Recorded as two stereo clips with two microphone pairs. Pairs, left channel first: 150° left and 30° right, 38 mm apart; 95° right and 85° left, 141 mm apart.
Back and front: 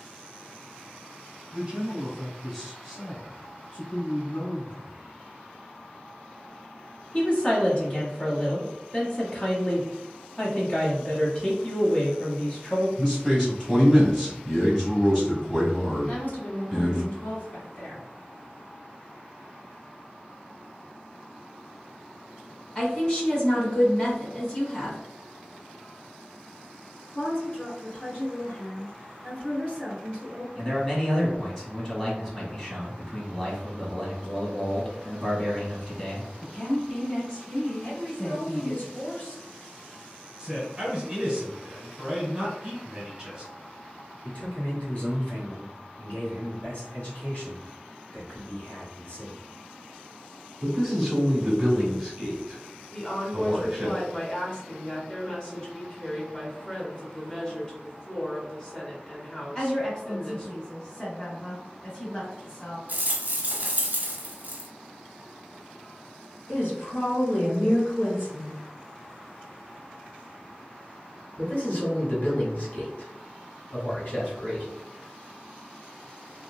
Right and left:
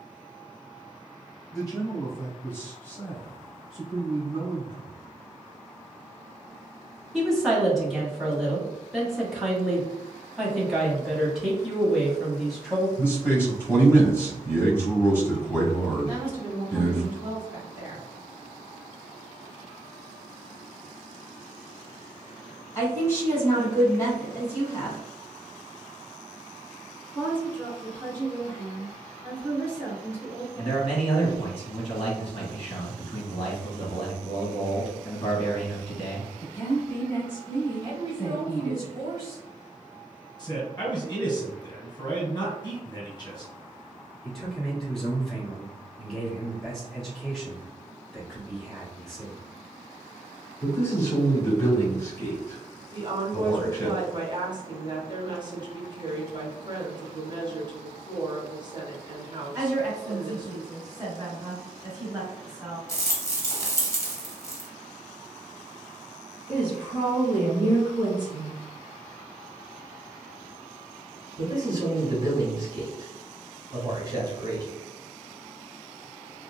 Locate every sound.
1.5 s a man speaking: 75° right, 1.4 m; by 5.0 s 160° left, 1.9 m
7.1 s a woman speaking: 170° left, 1.5 m
13.0 s a man speaking: 150° right, 1.4 m
16.1 s a woman speaking: 160° left, 1.5 m
22.8 s a woman speaking: 160° right, 2.0 m
27.1 s a woman speaking: 170° right, 1.9 m
30.6 s a man speaking: 140° right, 1.9 m
36.4 s a woman speaking: 165° right, 1.2 m
37.8 s a woman speaking: 135° left, 1.5 m
40.4 s a man speaking: 85° right, 1.6 m
44.2 s a man speaking: 175° left, 1.6 m
50.6 s a man speaking: 130° right, 1.4 m
52.9 s a woman speaking: 115° left, 1.3 m
59.5 s a woman speaking: 95° left, 1.0 m
62.9 s a rattle: 35° right, 0.8 m
66.5 s a woman speaking: 170° left, 2.0 m
71.4 s a man speaking: 140° left, 1.4 m